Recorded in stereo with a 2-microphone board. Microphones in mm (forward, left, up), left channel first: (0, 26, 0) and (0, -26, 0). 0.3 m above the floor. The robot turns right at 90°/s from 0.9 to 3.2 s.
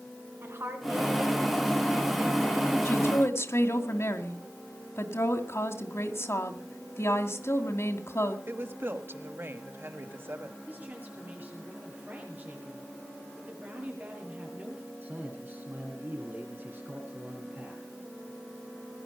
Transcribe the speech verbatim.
and hard. She threw it straight over Mary, but though it caused a great sob, the eyes still remained closed. It was built in the reign of Henry the Seventh. This transformation really frightened Jacob. But the brownie about him have no... Scientists smiled evilly as he skulked along the path.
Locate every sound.
0.4 s a woman speaking: 55° right, 4 m; by 2.8 s 110° left, 4 m
2.9 s a woman speaking: 70° left, 2.5 m; by 8.4 s 105° left, 2.5 m
8.5 s a woman speaking: 45° right (ahead or behind), 1.6 m
10.7 s a woman speaking: 35° right (ahead or behind), 7 m
15.0 s a man speaking: 45° right (ahead or behind), 8.5 m